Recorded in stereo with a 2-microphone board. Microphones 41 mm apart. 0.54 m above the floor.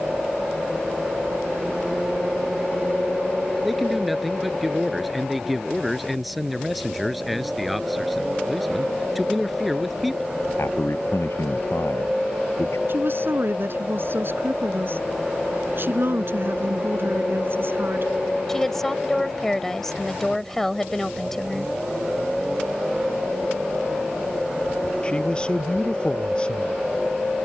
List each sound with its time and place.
3.6 s a man speaking: centre (ahead or behind)
10.6 s a man speaking: 85° left
12.9 s a woman speaking: 60° right (ahead or behind)
18.5 s a woman speaking: 10° left (ahead or behind)
25.0 s a man speaking: 20° left (ahead or behind)